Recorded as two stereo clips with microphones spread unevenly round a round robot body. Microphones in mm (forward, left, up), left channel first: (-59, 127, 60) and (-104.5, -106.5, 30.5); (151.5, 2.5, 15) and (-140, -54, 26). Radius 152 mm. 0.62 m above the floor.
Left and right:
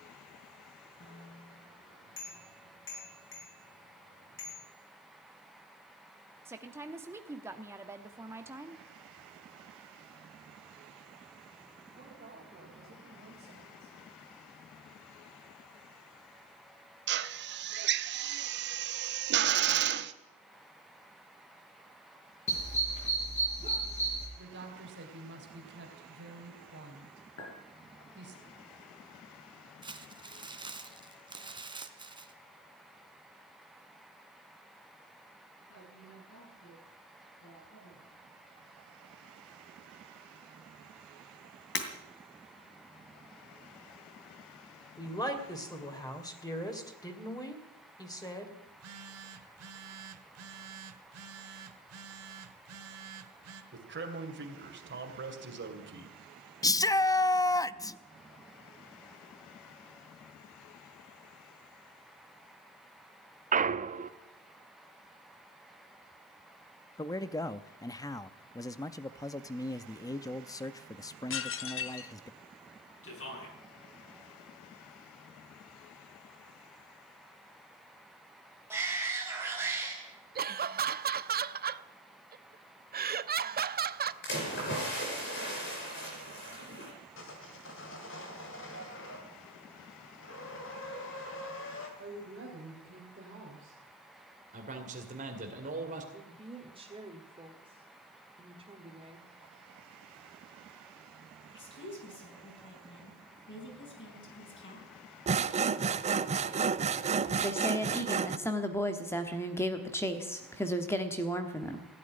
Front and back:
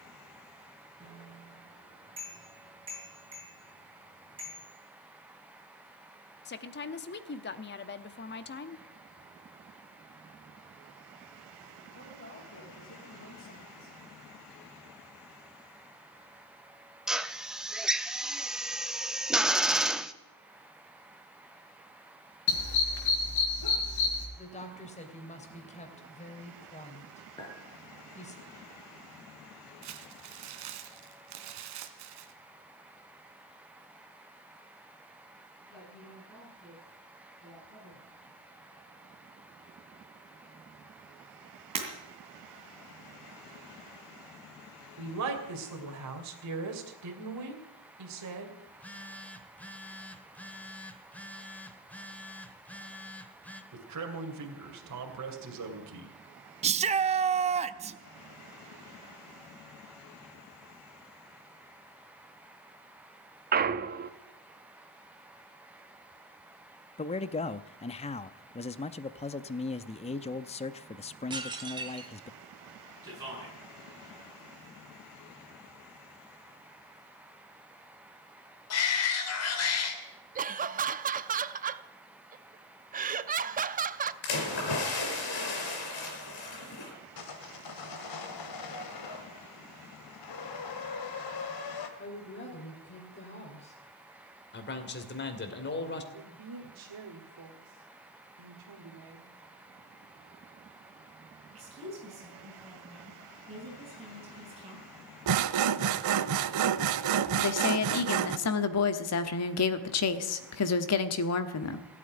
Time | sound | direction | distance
1.0 | a bicycle bell | 115° left | 5.5 m
6.5 | a woman speaking | 30° right | 0.9 m
11.8 | a woman speaking | 35° right | 4 m
17.1 | a drill | 80° right | 0.6 m
22.5 | a dog barking | 10° left | 4.5 m
24.4 | a woman speaking | 55° right | 3 m
27.4 | a clink | 90° left | 5.5 m
29.8 | crumpling | 175° right | 1.4 m
35.6 | a woman speaking | 110° left | 9 m
41.8 | breaking glass | 120° left | 2.5 m
45.0 | a woman speaking | 155° left | 2.5 m
48.7 | a phone buzzing | 75° right | 1.1 m
53.7 | a man speaking | 140° right | 2.5 m
56.6 | a shout | 150° left | 0.6 m
63.5 | a clunk | 125° right | 0.7 m
67.0 | a man speaking | 10° left | 0.5 m
71.3 | dishes clattering | 115° left | 1.0 m
73.0 | a man speaking | 110° left | 8 m
78.7 | a shout | 25° right | 2.5 m
80.3 | laughter | 115° right | 0.7 m
84.2 | a splash | 25° left | 5 m
87.2 | sawing | 30° left | 1.9 m
92.0 | a woman speaking | 40° right | 3 m
94.5 | a man speaking | 40° right | 2.5 m
96.1 | a woman speaking | 165° right | 2 m
101.5 | a woman speaking | 120° left | 6 m
105.3 | sawing | 165° right | 0.6 m
107.4 | a woman speaking | 5° right | 1.2 m